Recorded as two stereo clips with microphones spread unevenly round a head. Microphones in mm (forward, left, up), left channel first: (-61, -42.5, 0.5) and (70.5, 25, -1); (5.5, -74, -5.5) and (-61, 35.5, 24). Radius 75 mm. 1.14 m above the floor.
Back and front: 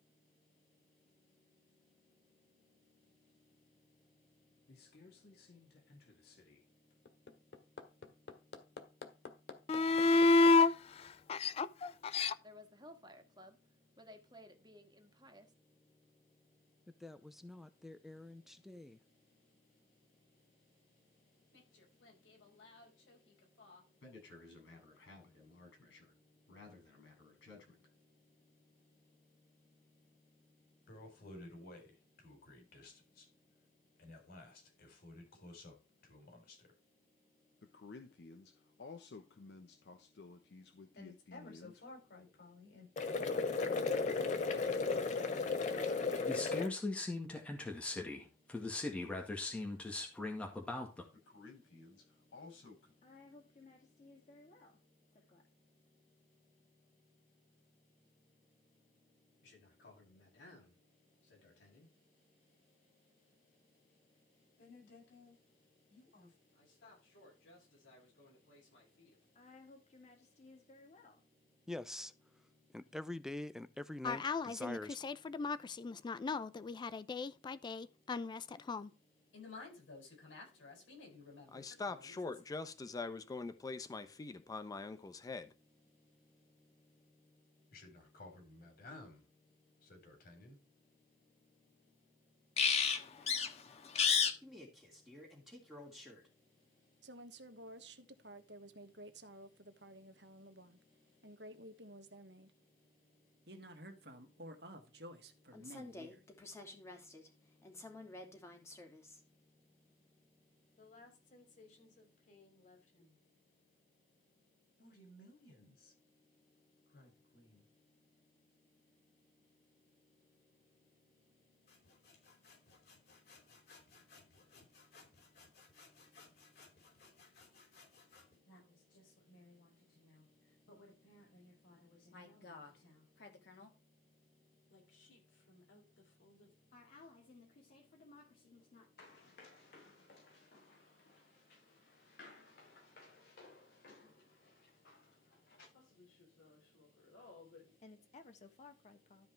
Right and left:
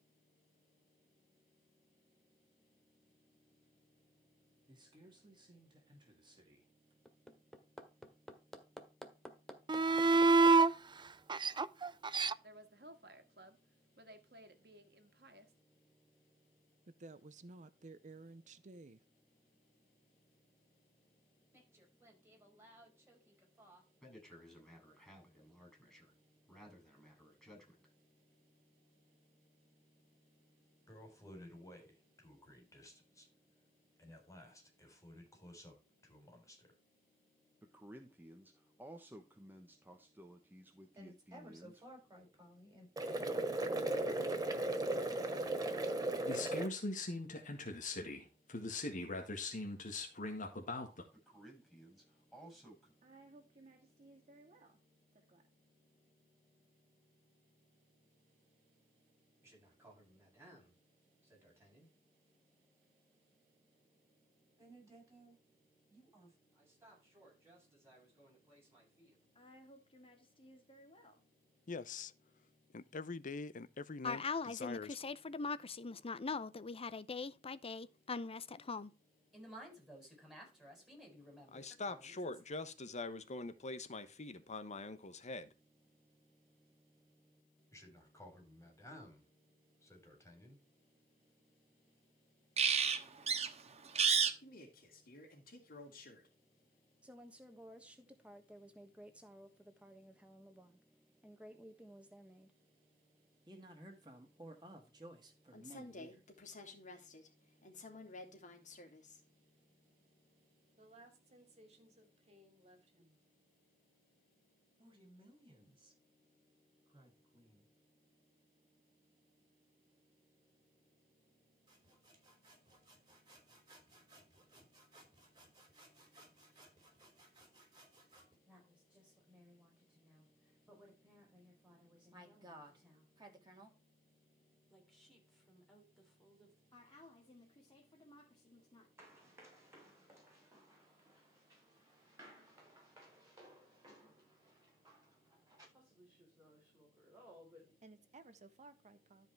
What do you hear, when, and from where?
4.7 s a man speaking: straight behind, 2.5 m
7.0 s hammering: 150° right, 1.7 m
9.7 s a shout: 175° left, 0.6 m
12.4 s a woman speaking: 95° left, 1.5 m
16.9 s a woman speaking: 115° left, 0.7 m
21.5 s a woman speaking: 170° right, 5 m
24.0 s a man speaking: 150° right, 7.5 m
30.9 s a man speaking: 125° right, 4.5 m
37.6 s a man speaking: 160° right, 1.1 m
41.0 s a woman speaking: 175° right, 6.5 m
43.0 s boiling: 170° left, 1.4 m
46.2 s a man speaking: 70° right, 1.8 m
51.1 s a man speaking: 150° right, 8 m
53.0 s a woman speaking: 160° left, 2.5 m
59.4 s a man speaking: 170° right, 8.5 m
64.6 s a woman speaking: 170° right, 8 m
66.5 s a man speaking: 170° right, 9.5 m
69.3 s a woman speaking: 105° right, 3 m
71.7 s a man speaking: 60° right, 0.6 m
74.0 s a woman speaking: 90° right, 0.7 m
79.3 s a man speaking: 155° right, 8.5 m
81.5 s a man speaking: 85° right, 1.1 m
87.7 s a man speaking: 125° right, 4.5 m
92.6 s a bird: 155° left, 1.2 m
94.4 s a man speaking: 60° right, 3 m
97.0 s a woman speaking: 35° left, 1.2 m
103.5 s a man speaking: 55° left, 1.6 m
105.5 s a woman speaking: 80° right, 3 m
110.8 s a woman speaking: 160° left, 3.5 m
114.8 s a woman speaking: 175° left, 7 m
121.7 s sawing: straight behind, 5 m
128.5 s a woman speaking: 160° right, 5 m
132.1 s a woman speaking: straight behind, 3 m
134.7 s a woman speaking: 150° right, 4 m
136.7 s a woman speaking: 120° right, 2.5 m
139.0 s running footsteps: 170° right, 4 m; by 145.6 s 175° right, 9.5 m
145.7 s a woman speaking: 160° right, 4.5 m
147.8 s a woman speaking: 160° left, 1.3 m